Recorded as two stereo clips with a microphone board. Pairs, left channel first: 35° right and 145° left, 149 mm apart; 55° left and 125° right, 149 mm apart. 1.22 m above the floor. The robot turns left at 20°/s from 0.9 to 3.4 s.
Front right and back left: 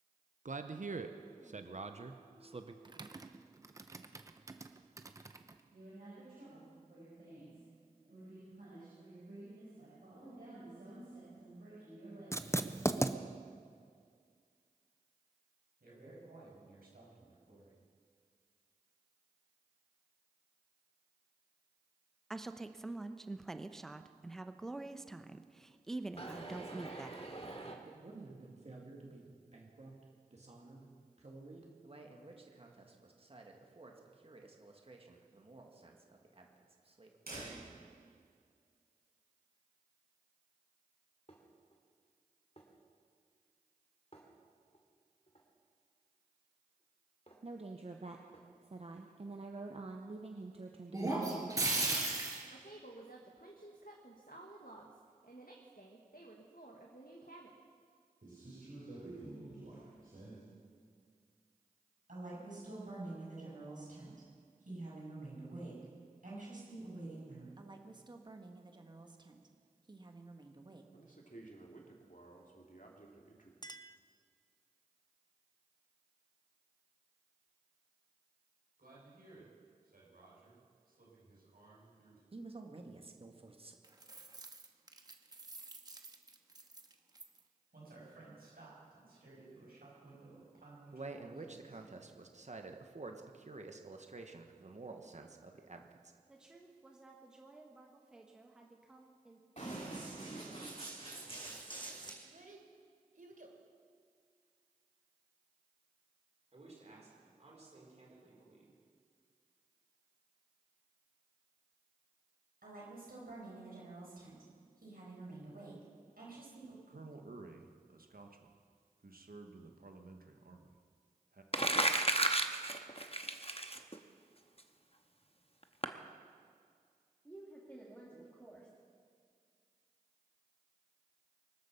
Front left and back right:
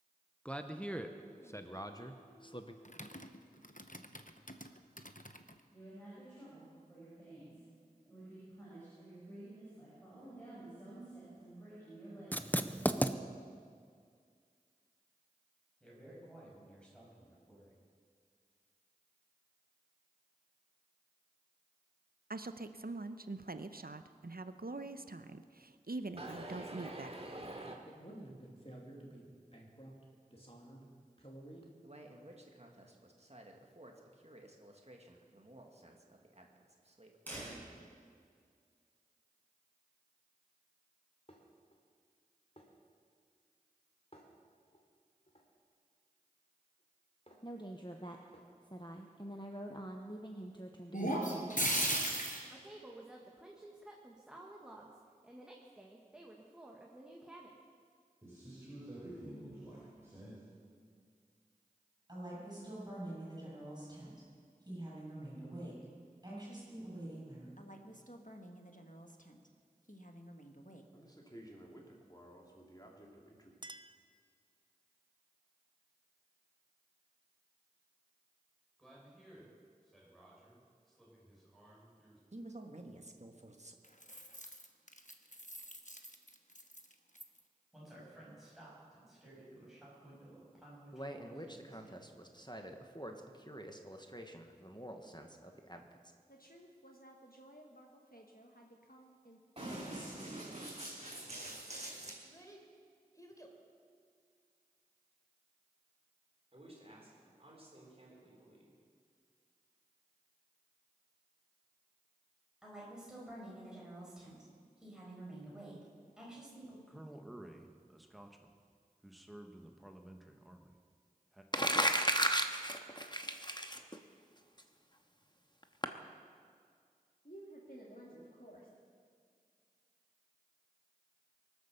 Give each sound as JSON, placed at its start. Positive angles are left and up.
{"t": 0.5, "sound": "a man speaking", "azimuth_deg": 135, "distance_m": 0.7}
{"t": 2.9, "sound": "typing on a keyboard", "azimuth_deg": 90, "distance_m": 0.7}
{"t": 5.7, "sound": "a woman speaking", "azimuth_deg": 130, "distance_m": 6.0}
{"t": 12.3, "sound": "writing", "azimuth_deg": -5, "distance_m": 0.5}
{"t": 15.8, "sound": "a man speaking", "azimuth_deg": 140, "distance_m": 6.0}
{"t": 22.3, "sound": "a woman speaking", "azimuth_deg": -120, "distance_m": 0.7}
{"t": 26.2, "sound": "a dropped coin", "azimuth_deg": -80, "distance_m": 1.5}
{"t": 27.9, "sound": "a man speaking", "azimuth_deg": 105, "distance_m": 2.5}
{"t": 31.8, "sound": "a man speaking", "azimuth_deg": -165, "distance_m": 1.9}
{"t": 37.3, "sound": "a door slam", "azimuth_deg": 135, "distance_m": 7.0}
{"t": 41.3, "sound": "dishes clattering", "azimuth_deg": 10, "distance_m": 2.5}
{"t": 47.4, "sound": "a woman speaking", "azimuth_deg": 110, "distance_m": 0.8}
{"t": 50.9, "sound": "breaking glass", "azimuth_deg": 80, "distance_m": 3.5}
{"t": 52.5, "sound": "a woman speaking", "azimuth_deg": -40, "distance_m": 1.4}
{"t": 58.2, "sound": "a man speaking", "azimuth_deg": 165, "distance_m": 5.5}
{"t": 62.1, "sound": "a woman speaking", "azimuth_deg": 175, "distance_m": 7.5}
{"t": 67.6, "sound": "a woman speaking", "azimuth_deg": 85, "distance_m": 1.5}
{"t": 70.9, "sound": "a man speaking", "azimuth_deg": -10, "distance_m": 2.5}
{"t": 73.6, "sound": "a clink", "azimuth_deg": -80, "distance_m": 0.5}
{"t": 78.8, "sound": "a man speaking", "azimuth_deg": 145, "distance_m": 5.5}
{"t": 82.3, "sound": "a man speaking", "azimuth_deg": -165, "distance_m": 1.4}
{"t": 83.8, "sound": "keys jangling", "azimuth_deg": 85, "distance_m": 1.0}
{"t": 87.7, "sound": "a man speaking", "azimuth_deg": 150, "distance_m": 7.0}
{"t": 90.9, "sound": "a man speaking", "azimuth_deg": 115, "distance_m": 1.3}
{"t": 96.3, "sound": "a woman speaking", "azimuth_deg": 60, "distance_m": 1.2}
{"t": 99.6, "sound": "running footsteps", "azimuth_deg": -75, "distance_m": 5.0}
{"t": 102.2, "sound": "a child speaking", "azimuth_deg": 125, "distance_m": 2.5}
{"t": 106.5, "sound": "a man speaking", "azimuth_deg": -170, "distance_m": 4.5}
{"t": 112.6, "sound": "a woman speaking", "azimuth_deg": 150, "distance_m": 5.0}
{"t": 116.9, "sound": "a man speaking", "azimuth_deg": 145, "distance_m": 1.2}
{"t": 121.5, "sound": "crumpling", "azimuth_deg": 5, "distance_m": 0.8}
{"t": 127.2, "sound": "a woman speaking", "azimuth_deg": 40, "distance_m": 2.0}